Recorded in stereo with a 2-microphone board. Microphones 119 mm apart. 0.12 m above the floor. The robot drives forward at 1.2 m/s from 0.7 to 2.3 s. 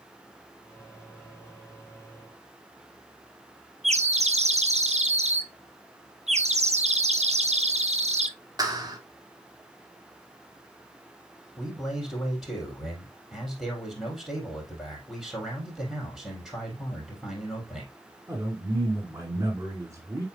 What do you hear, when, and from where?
3.8 s a bird: 70° right (ahead or behind), 0.8 m
8.6 s a clap: 30° right (ahead or behind), 1.5 m
11.6 s a man speaking: centre (ahead or behind), 4 m
18.3 s a man speaking: 25° right (ahead or behind), 1.8 m